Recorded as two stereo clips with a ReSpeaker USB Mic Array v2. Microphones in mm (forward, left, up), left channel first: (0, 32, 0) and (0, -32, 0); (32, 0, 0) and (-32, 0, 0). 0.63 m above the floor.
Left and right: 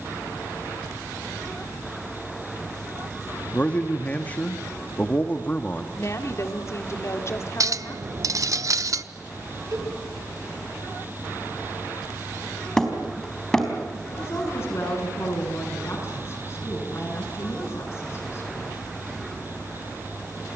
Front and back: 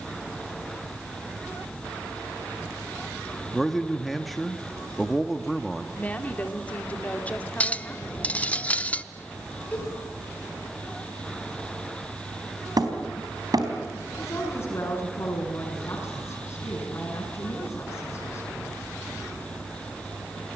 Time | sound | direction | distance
3.5 | a man speaking | 90° left | 1.0 m
6.0 | a woman speaking | 60° left | 1.8 m
7.6 | a clink | 65° right | 0.7 m
9.7 | a cowbell | 70° right | 5 m
12.8 | hammering | 170° left | 3.5 m
14.1 | a woman speaking | 50° left | 7 m